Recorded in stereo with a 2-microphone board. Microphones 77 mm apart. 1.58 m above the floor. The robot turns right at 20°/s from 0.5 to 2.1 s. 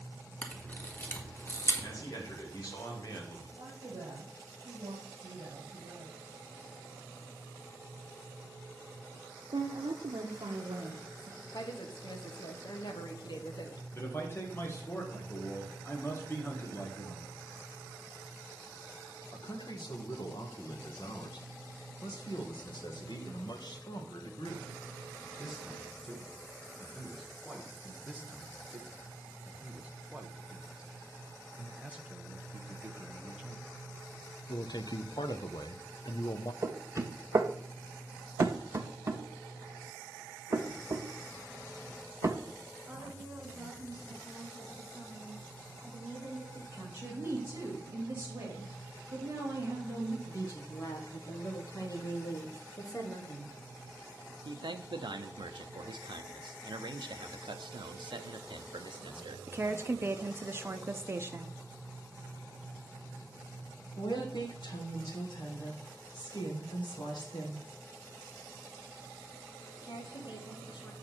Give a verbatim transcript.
As he entered it, he saw a man. After that, he walked through that. I want to learn to find a way. I just experience this much, or never repeated with it. But if I take my sport like a wolf, I must be hunted like one. A country so little opulent as ours must feel this necessity in a much stronger degree. This time, too, and he was quite, and this time, too, and he was quite interested. And asked her if he could give her an return. He will take you part of the way, and you will walk. Me too, in this way. But now I have no beauty laugh with the little tiny green lilies, but said nothing. He thanked the diamond merchant for his kindness and arranged to have the cut stone set in a pin for Miss Easter. The carriage conveyed him to the Shorncliffe station. Boil beef tongue until tender, skin and slice thin. Carriage conveyed him to the Shorncliffe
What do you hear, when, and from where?
0.4 s a camera shutter: 20° left (ahead or behind), 1.2 m; by 1.9 s 40° left (ahead or behind), 1.2 m
1.8 s a man speaking: 55° left (ahead or behind), 2.5 m; by 3.5 s 50° left (ahead or behind), 2.5 m
3.6 s a woman speaking: 70° right (ahead or behind), 2.0 m
9.5 s a woman speaking: 70° right (ahead or behind), 1.1 m
11.5 s a woman speaking: 65° left (ahead or behind), 1.2 m
13.9 s a man speaking: 30° left (ahead or behind), 1.9 m
19.3 s a man speaking: 65° left (ahead or behind), 1.2 m
25.4 s a man speaking: 5° right (ahead or behind), 2 m
28.1 s a man speaking: 20° right (ahead or behind), 0.9 m
34.5 s a man speaking: 70° left (ahead or behind), 0.6 m
36.6 s knocking: 35° right (ahead or behind), 0.6 m
42.9 s a woman speaking: 20° right (ahead or behind), 1.7 m
46.5 s a woman speaking: 30° right (ahead or behind), 3 m
50.2 s a woman speaking: 45° left (ahead or behind), 1.5 m
54.5 s a man speaking: 80° right, 0.7 m
59.5 s a woman speaking: 30° right (ahead or behind), 0.6 m
64.0 s a woman speaking: 75° left (ahead or behind), 1.9 m
69.8 s a woman speaking: 75° left (ahead or behind), 1.9 m